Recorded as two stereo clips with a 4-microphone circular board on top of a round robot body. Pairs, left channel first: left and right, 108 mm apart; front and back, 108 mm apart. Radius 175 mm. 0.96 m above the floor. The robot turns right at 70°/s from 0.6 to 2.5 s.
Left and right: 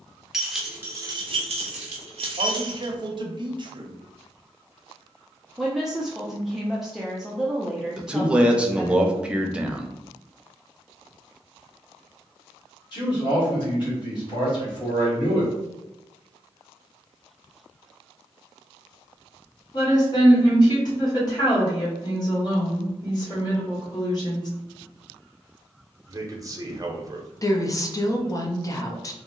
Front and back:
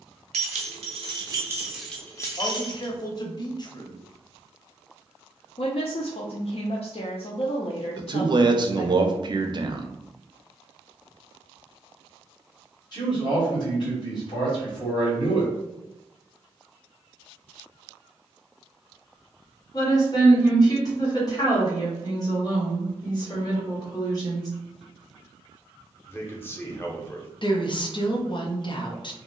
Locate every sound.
0.3 s keys jangling: 175° right, 0.5 m; by 2.9 s 40° right, 0.5 m
2.4 s a man speaking: 55° right, 0.7 m; by 4.0 s 45° right, 0.7 m
5.6 s a woman speaking: 5° right, 0.5 m
8.0 s a man speaking: 165° right, 0.6 m
12.9 s a man speaking: 45° left, 1.7 m
19.7 s a woman speaking: 45° left, 1.6 m
26.1 s a man speaking: 55° right, 0.9 m
27.4 s a woman speaking: 35° left, 0.6 m